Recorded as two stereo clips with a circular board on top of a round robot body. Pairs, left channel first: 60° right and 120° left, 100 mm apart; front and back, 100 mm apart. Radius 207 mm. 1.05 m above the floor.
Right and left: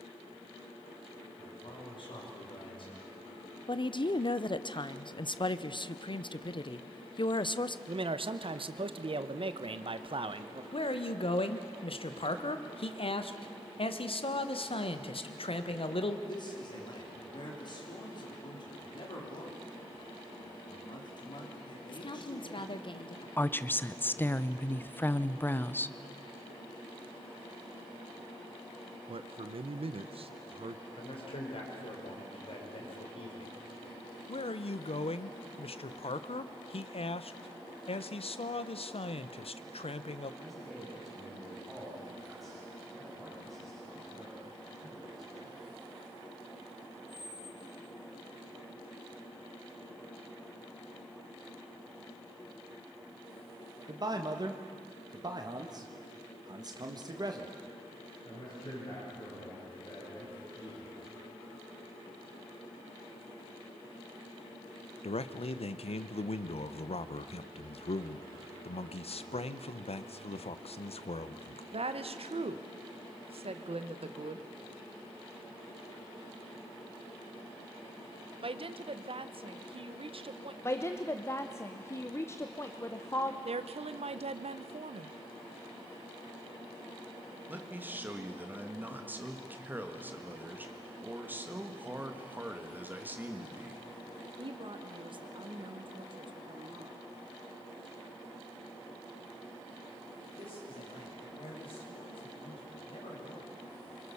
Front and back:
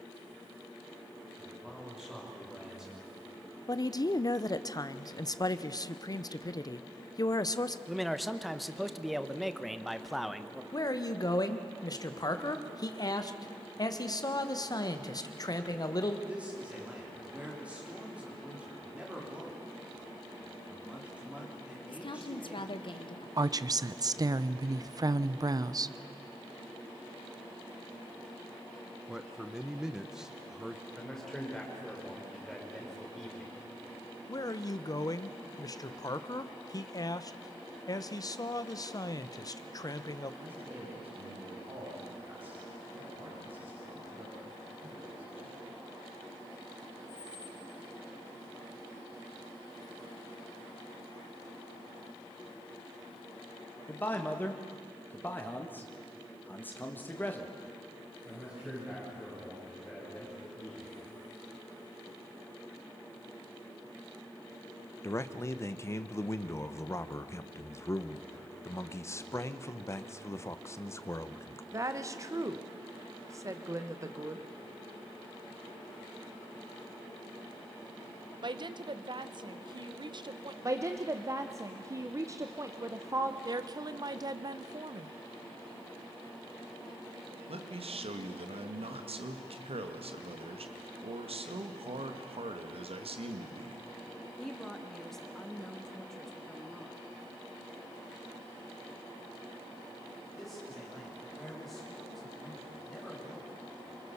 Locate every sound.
1.4 s a man speaking: 95° right, 6 m
3.7 s a woman speaking: 40° right, 1.0 m
7.9 s a man speaking: 90° left, 1.1 m
10.7 s a man speaking: 45° right, 1.7 m
16.3 s a man speaking: 100° right, 4 m
21.9 s a woman speaking: 30° right, 1.7 m
23.4 s a woman speaking: 130° right, 0.7 m
29.1 s a man speaking: 95° left, 0.8 m
31.0 s a man speaking: 85° right, 5 m
34.3 s a man speaking: 50° right, 1.0 m
40.4 s a man speaking: 150° right, 6.5 m
47.1 s a squeak: straight ahead, 1.5 m
53.9 s a man speaking: 70° left, 1.5 m
58.2 s a man speaking: 105° right, 9.5 m
65.0 s a man speaking: 60° right, 1.0 m
71.7 s a woman speaking: 120° left, 1.5 m
78.4 s a woman speaking: 140° left, 1.1 m
80.6 s a woman speaking: 125° right, 1.0 m
83.5 s a woman speaking: 130° left, 0.7 m
87.5 s a man speaking: 170° right, 1.9 m
94.4 s a woman speaking: 85° left, 2.5 m
100.3 s a man speaking: 90° right, 7.5 m